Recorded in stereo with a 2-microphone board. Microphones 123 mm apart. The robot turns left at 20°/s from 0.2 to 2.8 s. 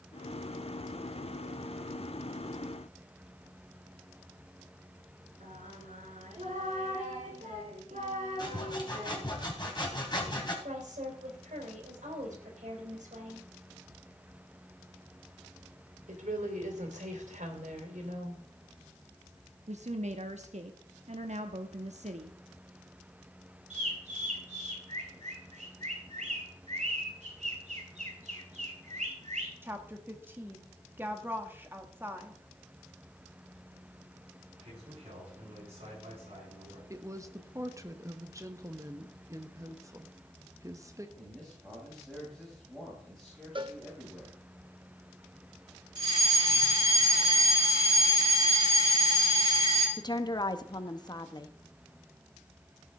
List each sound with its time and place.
5.4 s singing: 75° right (ahead or behind), 4.5 m
8.4 s sawing: 35° left (ahead or behind), 3 m
10.6 s a woman speaking: 80° right, 3 m
16.1 s a woman speaking: 80° right, 2.5 m
19.7 s a woman speaking: 65° right (ahead or behind), 0.9 m
23.7 s a bird: 70° right (ahead or behind), 5 m
29.6 s a woman speaking: 15° right (ahead or behind), 1.3 m
34.6 s a man speaking: 50° right (ahead or behind), 8.5 m
36.9 s a woman speaking: 25° right (ahead or behind), 1.0 m
41.2 s a man speaking: 5° right (ahead or behind), 5 m
43.5 s a cowbell: 40° right (ahead or behind), 0.8 m
46.0 s a fire alarm: 35° right (ahead or behind), 8.5 m
50.0 s a woman speaking: 35° left (ahead or behind), 0.9 m